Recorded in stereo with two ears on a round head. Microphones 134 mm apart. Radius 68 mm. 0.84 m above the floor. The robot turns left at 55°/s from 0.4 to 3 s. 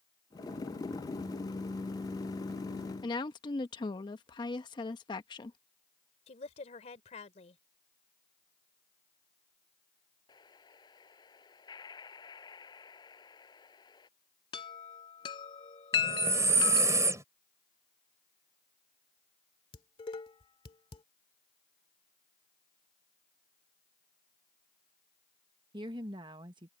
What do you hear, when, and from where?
3.0 s a woman speaking: 25° left (ahead or behind)
6.3 s a woman speaking: 40° left (ahead or behind)
10.3 s an explosion: 30° left (ahead or behind)
14.5 s a chime: 30° left (ahead or behind)
15.9 s breathing: 20° right (ahead or behind)
19.7 s dishes clattering: 35° left (ahead or behind)
25.7 s a woman speaking: 30° right (ahead or behind)